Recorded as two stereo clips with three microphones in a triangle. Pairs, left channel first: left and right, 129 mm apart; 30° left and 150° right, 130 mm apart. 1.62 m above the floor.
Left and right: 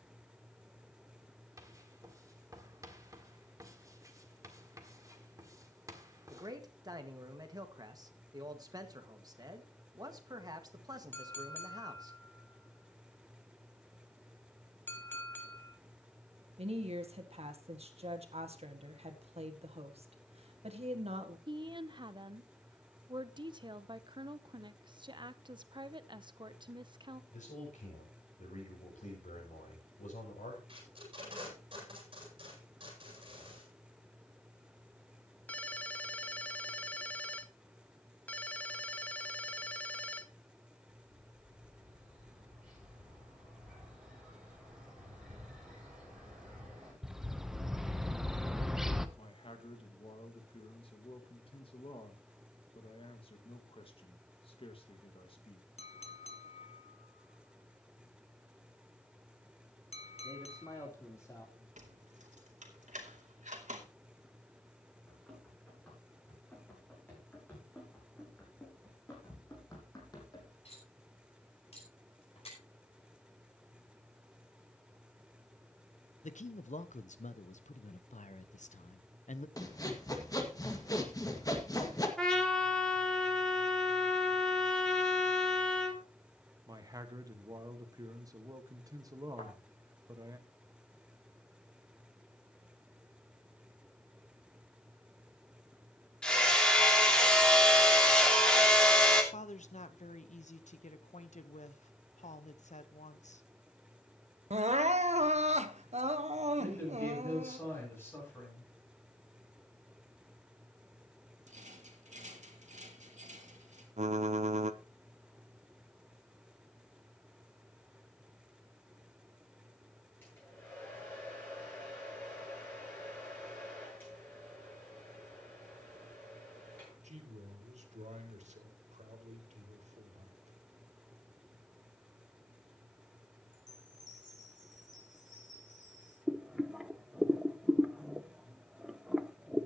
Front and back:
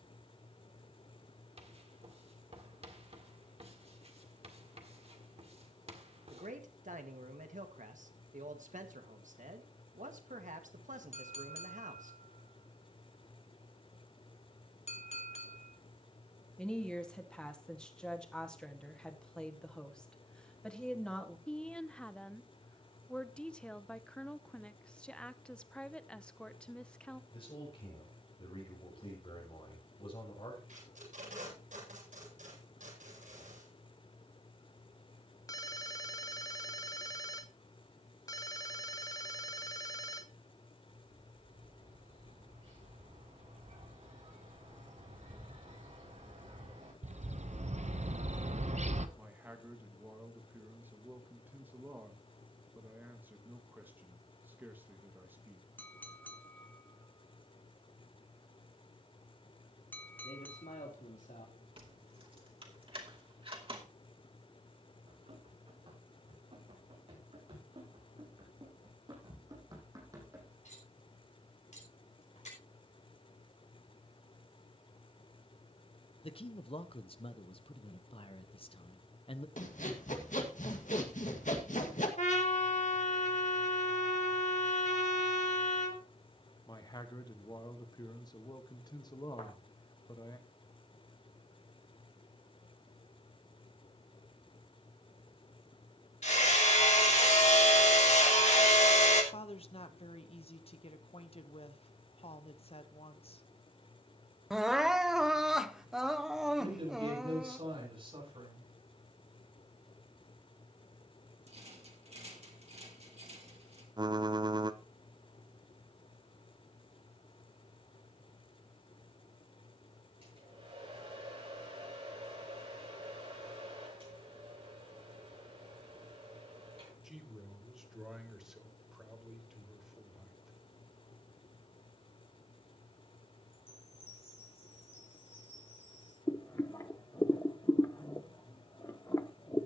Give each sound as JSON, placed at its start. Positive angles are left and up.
{"t": 1.6, "sound": "writing", "azimuth_deg": -150, "distance_m": 1.7}
{"t": 6.3, "sound": "a man speaking", "azimuth_deg": -150, "distance_m": 1.7}
{"t": 11.1, "sound": "a clink", "azimuth_deg": 20, "distance_m": 1.7}
{"t": 16.6, "sound": "a woman speaking", "azimuth_deg": -55, "distance_m": 1.8}
{"t": 21.5, "sound": "a woman speaking", "azimuth_deg": -50, "distance_m": 0.7}
{"t": 27.3, "sound": "a man speaking", "azimuth_deg": 75, "distance_m": 6.5}
{"t": 30.7, "sound": "tape being pulled", "azimuth_deg": -140, "distance_m": 8.5}
{"t": 35.5, "sound": "a ringtone", "azimuth_deg": 25, "distance_m": 0.7}
{"t": 40.9, "sound": "a bird", "azimuth_deg": -175, "distance_m": 8.0}
{"t": 47.0, "sound": "a bird", "azimuth_deg": -175, "distance_m": 0.8}
{"t": 49.2, "sound": "a man speaking", "azimuth_deg": 135, "distance_m": 1.9}
{"t": 55.8, "sound": "a clink", "azimuth_deg": 105, "distance_m": 1.0}
{"t": 60.2, "sound": "a man speaking", "azimuth_deg": 25, "distance_m": 3.5}
{"t": 61.8, "sound": "keys jangling", "azimuth_deg": -105, "distance_m": 2.5}
{"t": 65.1, "sound": "running footsteps", "azimuth_deg": 170, "distance_m": 10.0}
{"t": 70.7, "sound": "cutlery clinking", "azimuth_deg": 55, "distance_m": 5.0}
{"t": 76.2, "sound": "a man speaking", "azimuth_deg": 70, "distance_m": 0.9}
{"t": 79.6, "sound": "sawing", "azimuth_deg": 30, "distance_m": 1.8}
{"t": 82.2, "sound": "a trumpet", "azimuth_deg": 5, "distance_m": 2.5}
{"t": 86.7, "sound": "a man speaking", "azimuth_deg": -30, "distance_m": 1.4}
{"t": 89.4, "sound": "a thud", "azimuth_deg": 60, "distance_m": 4.0}
{"t": 96.2, "sound": "hammering", "azimuth_deg": 5, "distance_m": 2.5}
{"t": 99.3, "sound": "a woman speaking", "azimuth_deg": 70, "distance_m": 0.9}
{"t": 104.5, "sound": "crying", "azimuth_deg": -65, "distance_m": 0.9}
{"t": 106.6, "sound": "a man speaking", "azimuth_deg": 165, "distance_m": 9.0}
{"t": 111.5, "sound": "a rattle", "azimuth_deg": -115, "distance_m": 2.5}
{"t": 114.0, "sound": "typing on a keyboard", "azimuth_deg": -95, "distance_m": 0.6}
{"t": 120.2, "sound": "a hair dryer", "azimuth_deg": 165, "distance_m": 8.5}
{"t": 127.0, "sound": "a man speaking", "azimuth_deg": -65, "distance_m": 2.5}
{"t": 133.5, "sound": "a chime", "azimuth_deg": 100, "distance_m": 4.5}
{"t": 136.3, "sound": "boiling", "azimuth_deg": -10, "distance_m": 0.5}